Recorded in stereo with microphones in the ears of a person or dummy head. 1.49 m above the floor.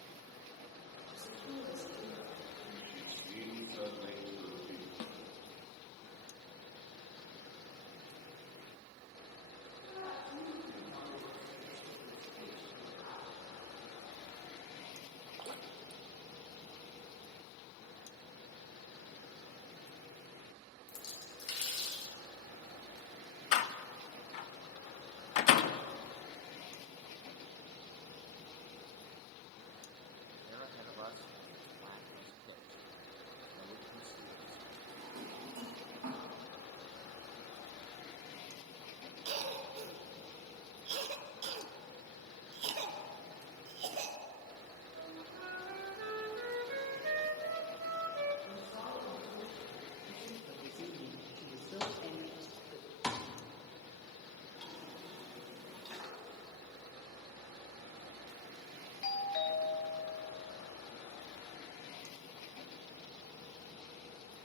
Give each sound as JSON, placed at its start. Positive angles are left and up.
{"t": 1.1, "sound": "a woman speaking", "side_deg": 5, "distance_m": 4.5}
{"t": 2.8, "sound": "a man speaking", "side_deg": -10, "distance_m": 3.0}
{"t": 5.0, "sound": "a snare drum", "side_deg": 55, "distance_m": 1.3}
{"t": 9.8, "sound": "a woman speaking", "side_deg": 65, "distance_m": 4.0}
{"t": 15.4, "sound": "dripping", "side_deg": -25, "distance_m": 0.6}
{"t": 20.9, "sound": "a splash", "side_deg": 55, "distance_m": 4.5}
{"t": 23.5, "sound": "a door slam", "side_deg": 45, "distance_m": 0.5}
{"t": 30.3, "sound": "a man speaking", "side_deg": -25, "distance_m": 0.6}
{"t": 34.9, "sound": "a drawer", "side_deg": -50, "distance_m": 2.0}
{"t": 39.2, "sound": "a cough", "side_deg": -40, "distance_m": 0.7}
{"t": 45.0, "sound": "a flute", "side_deg": -55, "distance_m": 1.0}
{"t": 48.4, "sound": "a woman speaking", "side_deg": 40, "distance_m": 5.5}
{"t": 50.5, "sound": "a woman speaking", "side_deg": 20, "distance_m": 1.3}
{"t": 51.8, "sound": "an alarm clock", "side_deg": 5, "distance_m": 0.8}
{"t": 54.6, "sound": "a drawer", "side_deg": 5, "distance_m": 3.0}
{"t": 59.0, "sound": "a doorbell", "side_deg": 65, "distance_m": 1.6}